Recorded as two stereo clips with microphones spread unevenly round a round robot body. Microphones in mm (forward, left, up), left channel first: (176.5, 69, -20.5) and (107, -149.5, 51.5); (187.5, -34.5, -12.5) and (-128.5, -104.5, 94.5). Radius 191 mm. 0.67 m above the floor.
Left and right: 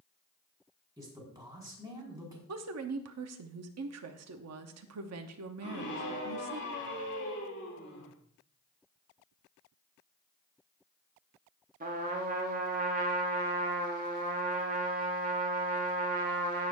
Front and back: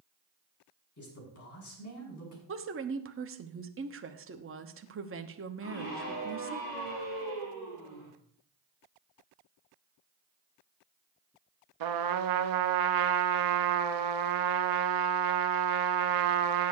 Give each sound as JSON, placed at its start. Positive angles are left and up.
{"t": 1.0, "sound": "a man speaking", "azimuth_deg": -30, "distance_m": 5.5}
{"t": 2.5, "sound": "a woman speaking", "azimuth_deg": -110, "distance_m": 1.0}
{"t": 5.6, "sound": "a scream", "azimuth_deg": 45, "distance_m": 4.0}
{"t": 11.8, "sound": "a trumpet", "azimuth_deg": -175, "distance_m": 0.9}